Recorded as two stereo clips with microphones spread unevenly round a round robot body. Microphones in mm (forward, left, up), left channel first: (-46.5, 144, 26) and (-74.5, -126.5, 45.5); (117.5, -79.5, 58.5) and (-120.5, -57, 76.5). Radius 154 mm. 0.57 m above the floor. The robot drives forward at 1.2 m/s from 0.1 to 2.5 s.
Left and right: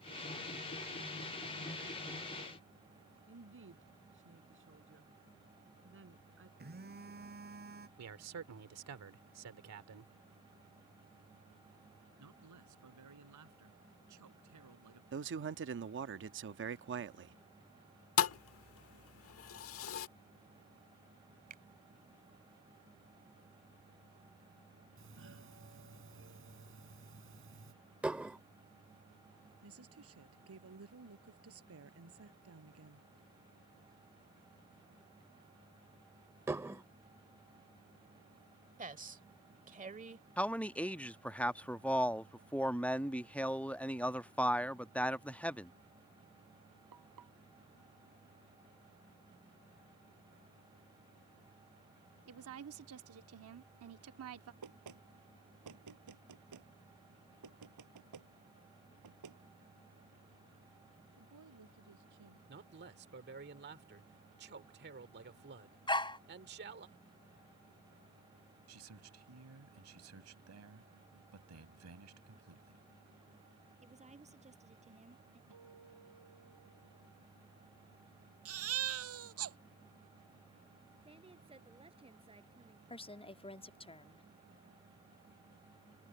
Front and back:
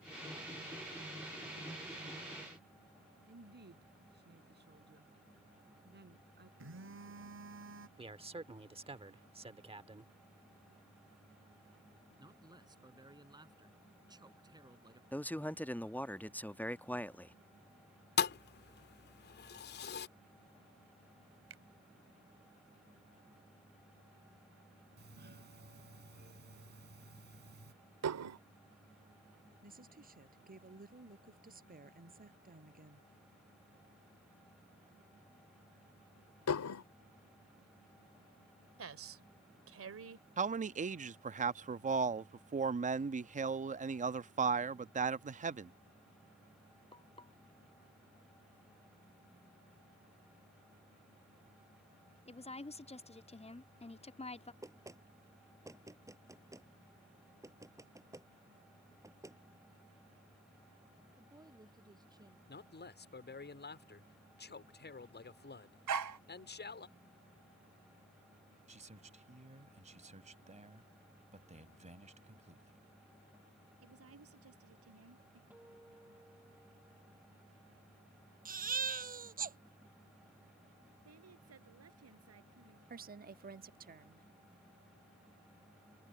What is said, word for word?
Indeed, sneered the soldier. Then I... We are certainly discovered, said the captain. Not less barbarian laughter choked Harold like a... Those who hunted in the water did so very quietly. Missus Touchette gave a little look of despair and sat down again. Yes, Carrie. How many ages perhaps revolved before men beheld any other fire but that of the heaven? It was I who suggested it to him, and he took my advice. Not less barbarian laughter choked Harold like a flood. And shall I? She searched here and she searched there, but they had vanished completely. It was I who suggested it to him. Sandy had said the left-hand side coming. Person, a forensic term.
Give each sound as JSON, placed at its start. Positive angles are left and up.
{"t": 3.3, "sound": "a woman speaking", "azimuth_deg": -140}
{"t": 6.6, "sound": "a phone buzzing", "azimuth_deg": -150}
{"t": 8.0, "sound": "a man speaking", "azimuth_deg": -120}
{"t": 12.2, "sound": "a man speaking", "azimuth_deg": -110}
{"t": 15.1, "sound": "a man speaking", "azimuth_deg": -80}
{"t": 18.2, "sound": "a thud", "azimuth_deg": 45}
{"t": 21.5, "sound": "a finger snap", "azimuth_deg": -155}
{"t": 25.0, "sound": "a doorbell", "azimuth_deg": -140}
{"t": 28.0, "sound": "dishes clattering", "azimuth_deg": 180}
{"t": 29.6, "sound": "a woman speaking", "azimuth_deg": -130}
{"t": 36.5, "sound": "dishes clattering", "azimuth_deg": -15}
{"t": 38.8, "sound": "a woman speaking", "azimuth_deg": -160}
{"t": 40.4, "sound": "a man speaking", "azimuth_deg": 155}
{"t": 46.9, "sound": "frying", "azimuth_deg": -75}
{"t": 52.3, "sound": "a woman speaking", "azimuth_deg": -65}
{"t": 54.6, "sound": "knocking", "azimuth_deg": -110}
{"t": 61.2, "sound": "a woman speaking", "azimuth_deg": -110}
{"t": 62.5, "sound": "a man speaking", "azimuth_deg": -40}
{"t": 65.9, "sound": "a dog barking", "azimuth_deg": 160}
{"t": 68.7, "sound": "a man speaking", "azimuth_deg": -125}
{"t": 73.8, "sound": "a woman speaking", "azimuth_deg": -160}
{"t": 75.5, "sound": "a guitar", "azimuth_deg": -100}
{"t": 78.5, "sound": "a baby crying", "azimuth_deg": -130}
{"t": 81.0, "sound": "a woman speaking", "azimuth_deg": -165}
{"t": 82.9, "sound": "a woman speaking", "azimuth_deg": 140}